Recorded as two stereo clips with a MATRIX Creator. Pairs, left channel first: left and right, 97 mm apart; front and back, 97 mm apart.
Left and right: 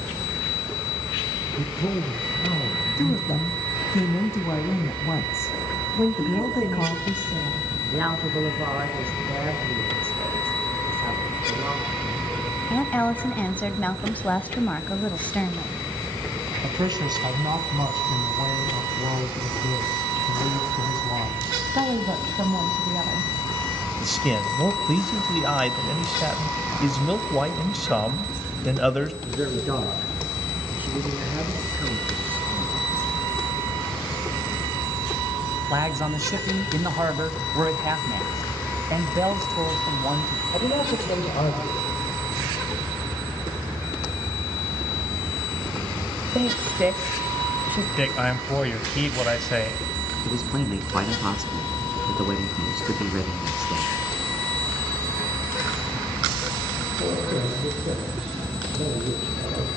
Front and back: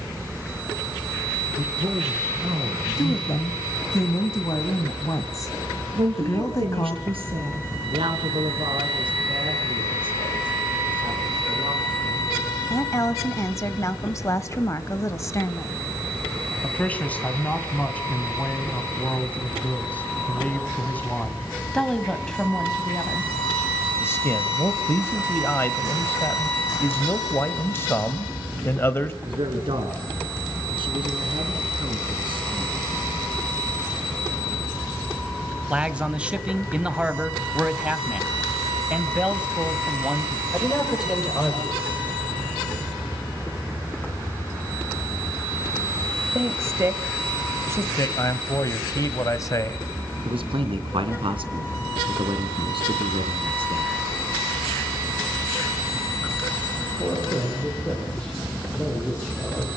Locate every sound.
1.6 s a man speaking: 145° left, 3 m
3.0 s a woman speaking: 40° left, 1.6 m
6.0 s a woman speaking: 165° right, 5.5 m
7.9 s a woman speaking: 155° right, 3 m
12.7 s a woman speaking: 25° left, 1.1 m
16.6 s a man speaking: 70° right, 2.5 m
21.7 s a woman speaking: 80° right, 2 m
24.0 s a man speaking: 5° right, 1.1 m
29.2 s a man speaking: 160° right, 3.5 m
35.7 s a man speaking: 110° right, 1.3 m
40.5 s a man speaking: 85° left, 6 m
46.4 s a woman speaking: 145° right, 1.3 m
48.0 s a man speaking: 10° left, 1.1 m
50.2 s a man speaking: 170° right, 2.5 m
57.0 s a man speaking: 80° right, 7.5 m